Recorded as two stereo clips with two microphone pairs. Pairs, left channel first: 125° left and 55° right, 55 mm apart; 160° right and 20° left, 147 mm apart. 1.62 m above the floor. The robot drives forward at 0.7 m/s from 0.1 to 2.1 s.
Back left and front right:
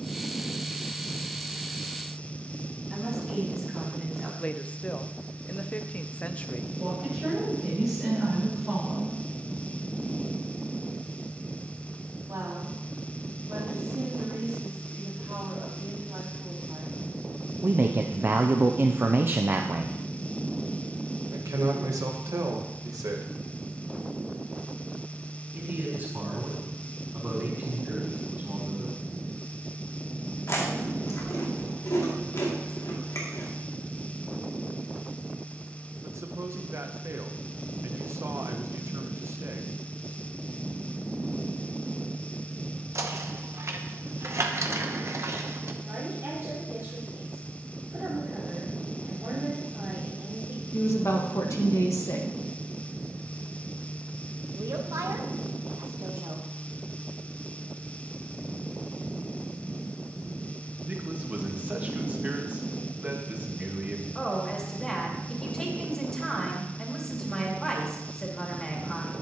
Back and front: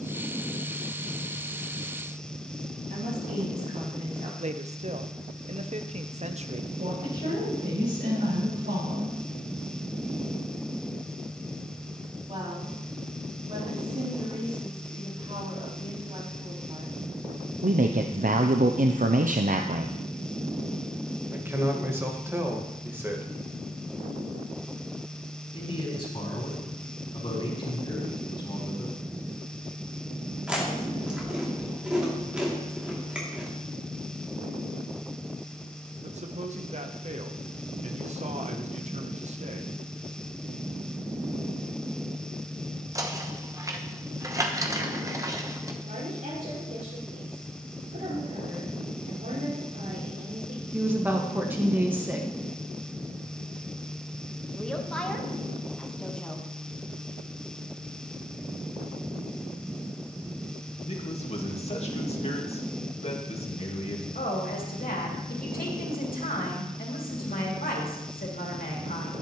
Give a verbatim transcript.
M S P is coming up later still, in the fifteenth century. Walk a turn, please, and I will follow. Wow. Let us see the reasons to the power of the intellectual fire. We may get valuable information that way. I cannot myself tell, he said. India is far away. About eighteen thirty, small window. But supposing that failed, and he saw I was determined to stay. On the edge of the dish with this. Put on the cover and ornament the pie in any... He was about fourteen days sick. Real fire? Asked Dojo. Nicholas was in such good spirits that this humiliated him. Oh, as to that, if you take things in time and listen to my advice, said Mother Magpie.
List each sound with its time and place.
2.9 s a woman speaking: 30° left, 3.5 m
4.4 s a woman speaking: 60° left, 0.6 m
6.8 s a woman speaking: 25° left, 6 m
12.3 s a woman speaking: 30° right, 3.5 m
17.6 s a man speaking: 5° right, 0.5 m
21.3 s a man speaking: 55° right, 1.6 m
25.5 s a man speaking: 110° right, 4 m
30.5 s chewing: 105° left, 2.5 m
36.0 s a man speaking: 20° right, 0.8 m
43.0 s knocking: 40° right, 1.0 m
45.8 s a woman speaking: 5° right, 6.5 m
50.7 s a woman speaking: 95° left, 1.5 m
54.5 s a woman speaking: 75° right, 1.3 m
60.8 s a man speaking: 115° right, 1.6 m
64.2 s a woman speaking: 155° right, 2.5 m